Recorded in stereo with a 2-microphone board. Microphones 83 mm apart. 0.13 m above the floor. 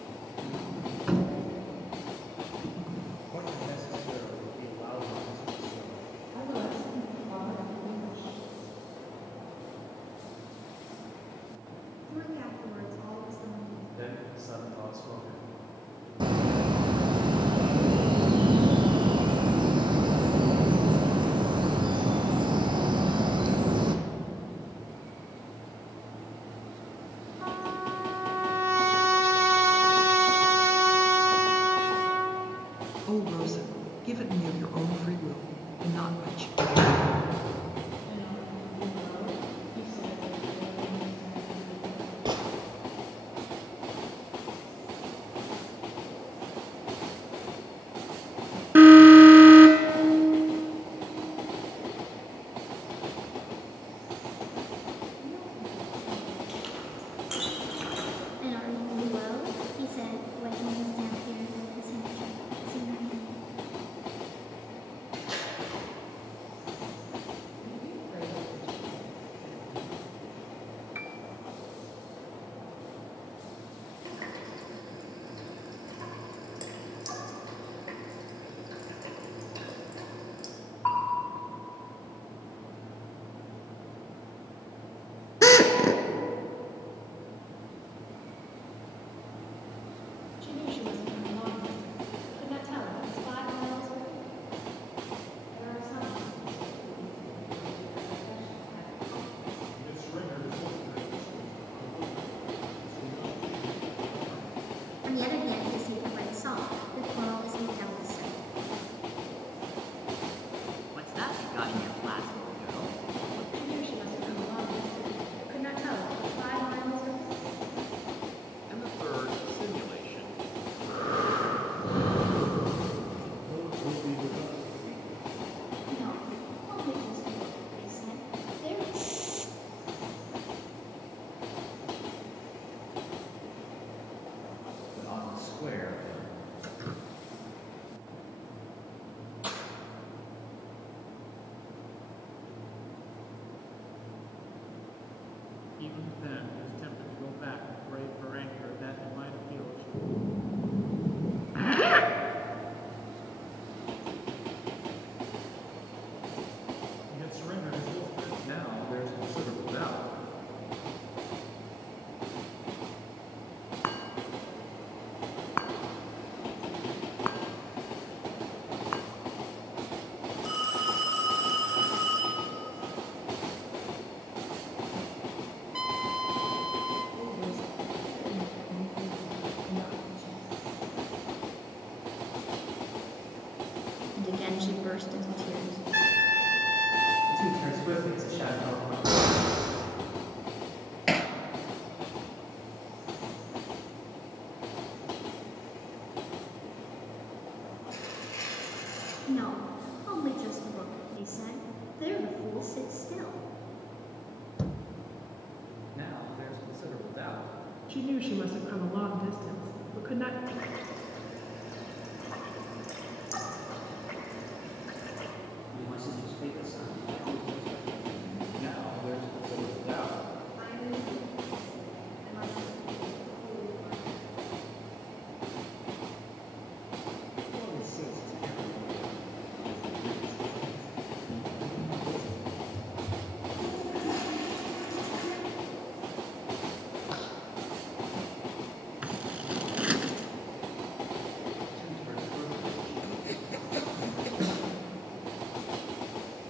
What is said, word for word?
She knew she wasn't coming long distance, but could not tell if it was five miles or eight. There are some things so easy to do when you have professional kind of confidence. You have surrendered as much of your principles on one hand, as you must do on another. On the other hand, you see from what I saw, the quarrel is entirely circular. What's that you've got in your flask, old girl? She knew she must have come a long distance, but could not tell if it was five miles or eight. And the third simulation. What would be the best that we could do? No, only just look, they said. There. But on the square, then. Even then, he was tempted to go back and brave her anger that he might feel she He had surrendered his holster. Now there's considerable doubt. Oh, Rosa, give it me of your own free will, and not by chance. And again she burst into tears. The two turned swiftly as the shadow fell upon her. No, only just look, they said. There the fool sits still. Now there's considerable doubt. She knew she must have come a long distance, but could not... He was my sister's favorite son. I always felt special to him. Now there's considerable doubt. I am an Englishman, they said, and my sympathy is with the Holy Roman Empire. It always says to everyone that he has the greatest taste. Listen. The two turned swiftly as the shadow.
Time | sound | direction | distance
0.4 | a sliding door | 10° right (ahead or behind) | 0.9 m
3.3 | a man speaking | 40° left (ahead or behind) | 2 m
6.3 | a woman speaking | 45° right (ahead or behind) | 4 m
12.1 | a woman speaking | 35° right (ahead or behind) | 1.3 m
14.0 | a man speaking | 40° right (ahead or behind) | 4 m
16.2 | a bird | 70° right (ahead or behind) | 1.0 m
27.4 | a trumpet | 30° right (ahead or behind) | 0.9 m
33.1 | a woman speaking | 5° left (ahead or behind) | 1.0 m
36.6 | a door slam | 65° left (ahead or behind) | 2.5 m
38.1 | a woman speaking | 60° left (ahead or behind) | 4.5 m
42.2 | a gunshot | 70° right (ahead or behind) | 1.0 m
48.8 | an alarm | 25° right (ahead or behind) | 1.0 m
55.2 | a woman speaking | 35° right (ahead or behind) | 1.4 m
56.5 | a clink | 5° right (ahead or behind) | 2.5 m
58.4 | a woman speaking | 20° right (ahead or behind) | 2 m
65.1 | tape being pulled | 5° right (ahead or behind) | 4.5 m
67.6 | a man speaking | 50° left (ahead or behind) | 4 m
71.0 | a piano | 30° right (ahead or behind) | 0.6 m
74.0 | a running tap | 55° right (ahead or behind) | 1.9 m
80.8 | a bell | 30° left (ahead or behind) | 4 m
85.4 | a drill | 40° left (ahead or behind) | 0.8 m
90.4 | a woman speaking | 5° left (ahead or behind) | 3.5 m
95.5 | a woman speaking | 70° left (ahead or behind) | 5 m
99.7 | a man speaking | 30° left (ahead or behind) | 4.5 m
105.1 | a woman speaking | 40° right (ahead or behind) | 1.8 m
110.9 | a man speaking | 15° right (ahead or behind) | 1.4 m
113.5 | a woman speaking | 15° left (ahead or behind) | 2.5 m
118.7 | a man speaking | 20° left (ahead or behind) | 1.1 m
120.6 | breathing | 70° left (ahead or behind) | 5.5 m
123.5 | a man speaking | 50° right (ahead or behind) | 1.6 m
125.9 | a woman speaking | 15° left (ahead or behind) | 3 m
128.9 | a hiss | 5° right (ahead or behind) | 0.8 m
135.0 | a man speaking | 35° left (ahead or behind) | 2 m
136.6 | dripping | 30° right (ahead or behind) | 0.6 m
139.4 | breaking glass | 20° right (ahead or behind) | 2 m
145.8 | a man speaking | 20° left (ahead or behind) | 1.3 m
149.9 | breathing | 35° left (ahead or behind) | 0.9 m
151.6 | a zipper | 15° left (ahead or behind) | 0.8 m
157.1 | a man speaking | 25° right (ahead or behind) | 1.7 m
158.4 | a man speaking | 35° left (ahead or behind) | 1.8 m
163.8 | a chime | 25° left (ahead or behind) | 0.5 m
170.4 | a phone ringing | centre (ahead or behind) | 4.5 m
175.7 | a trumpet | 10° right (ahead or behind) | 0.6 m
177.2 | a woman speaking | 35° left (ahead or behind) | 3 m
184.2 | a woman speaking | 5° right (ahead or behind) | 1.5 m
185.9 | a trumpet | 30° right (ahead or behind) | 1.3 m
187.3 | a man speaking | 40° right (ahead or behind) | 5.5 m
189.0 | an explosion | 60° right (ahead or behind) | 1.3 m
191.1 | hammering | centre (ahead or behind) | 0.9 m
197.9 | tearing paper | 40° left (ahead or behind) | 1.8 m
199.3 | a woman speaking | 25° left (ahead or behind) | 1.4 m
204.6 | a thud | 10° left (ahead or behind) | 0.6 m
205.9 | a man speaking | 35° right (ahead or behind) | 2 m
207.9 | a woman speaking | 15° right (ahead or behind) | 1.2 m
210.5 | a running tap | 30° left (ahead or behind) | 4 m
215.7 | a man speaking | 5° left (ahead or behind) | 3.5 m
218.6 | a man speaking | 25° right (ahead or behind) | 3 m
220.6 | a woman speaking | 30° right (ahead or behind) | 6 m
227.5 | a man speaking | 25° left (ahead or behind) | 2 m
231.3 | a cupboard door | 55° left (ahead or behind) | 2.5 m
233.6 | a toilet flushing | 40° left (ahead or behind) | 3.5 m
237.1 | writing | 15° left (ahead or behind) | 2 m
239.0 | scissors | 15° right (ahead or behind) | 0.6 m
241.7 | a man speaking | 75° right (ahead or behind) | 4 m
243.0 | sawing | 25° left (ahead or behind) | 1.2 m
244.4 | a snare drum | 50° right (ahead or behind) | 2 m